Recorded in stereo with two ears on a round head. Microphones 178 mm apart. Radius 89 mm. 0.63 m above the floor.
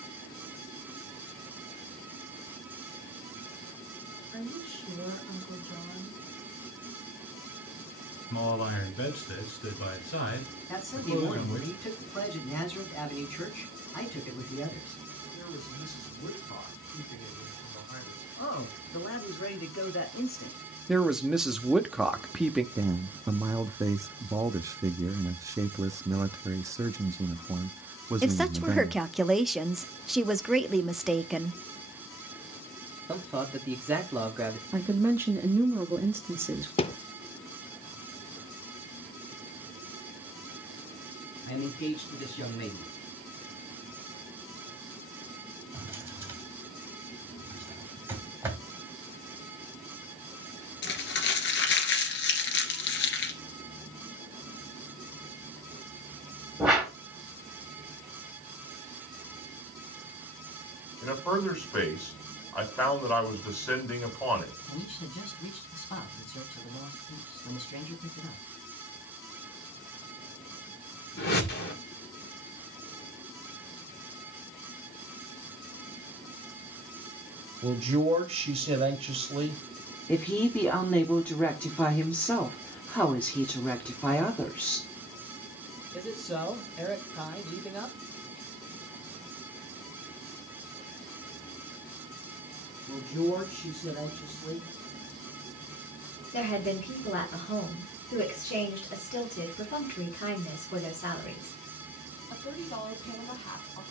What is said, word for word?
Are you sure, Uncle John? Small iron bedstead stood by its side. That Sunday morning when he took the pledge at Nazareth Avenue Church, I took it with the others. There was Missus Woodcock keeping it in from behind us. Oh, the lad was ready to go that instant. There was Missus Woodcock peeping in, a mild-faced, baldish figure in a shapeless military surgeon's uniform. Was if such were her calculations, she was greatly mistaken. Some thought that the exact law of gravity... I could mention innumerable instances. I am engaged to this young lady. In a further space, I found that I was descending upon it. And each had just reached the spot in search of the lost piece when the stranger picked it up. Well, George, she said anxiously, if he be unable to rectify himself, how is he to rectify others? Is it so? Eric cried, leaping up. Well, George, she said anxiously. There had been people at the home who exchanged a stilted, perfunctory kindness for their salaries. A thirty dollar pain and a half of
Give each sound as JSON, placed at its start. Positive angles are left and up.
{"t": 4.3, "sound": "a woman speaking", "side_deg": 20, "distance_m": 7.5}
{"t": 8.3, "sound": "a man speaking", "side_deg": 70, "distance_m": 3.0}
{"t": 10.7, "sound": "a man speaking", "side_deg": 15, "distance_m": 6.0}
{"t": 15.3, "sound": "a man speaking", "side_deg": 45, "distance_m": 5.5}
{"t": 18.4, "sound": "a man speaking", "side_deg": 70, "distance_m": 3.0}
{"t": 20.9, "sound": "a man speaking", "side_deg": -5, "distance_m": 0.7}
{"t": 22.8, "sound": "a man speaking", "side_deg": -15, "distance_m": 0.6}
{"t": 28.2, "sound": "a woman speaking", "side_deg": 0, "distance_m": 0.6}
{"t": 33.1, "sound": "a man speaking", "side_deg": -10, "distance_m": 1.2}
{"t": 34.7, "sound": "a woman speaking", "side_deg": -15, "distance_m": 1.0}
{"t": 36.8, "sound": "a thud", "side_deg": 30, "distance_m": 0.5}
{"t": 41.5, "sound": "a man speaking", "side_deg": 65, "distance_m": 4.5}
{"t": 45.7, "sound": "a drawer", "side_deg": -15, "distance_m": 2.5}
{"t": 50.8, "sound": "crumpling", "side_deg": 60, "distance_m": 1.9}
{"t": 56.6, "sound": "a whoosh", "side_deg": -5, "distance_m": 3.0}
{"t": 61.0, "sound": "a man speaking", "side_deg": 15, "distance_m": 5.0}
{"t": 64.7, "sound": "a man speaking", "side_deg": 30, "distance_m": 5.5}
{"t": 71.2, "sound": "a whoosh", "side_deg": 50, "distance_m": 2.0}
{"t": 77.6, "sound": "a man speaking", "side_deg": -30, "distance_m": 2.0}
{"t": 80.1, "sound": "a woman speaking", "side_deg": 10, "distance_m": 1.2}
{"t": 85.9, "sound": "a man speaking", "side_deg": 0, "distance_m": 2.5}
{"t": 92.9, "sound": "a man speaking", "side_deg": 15, "distance_m": 6.0}
{"t": 96.3, "sound": "a woman speaking", "side_deg": 40, "distance_m": 7.5}
{"t": 102.3, "sound": "a woman speaking", "side_deg": 30, "distance_m": 4.0}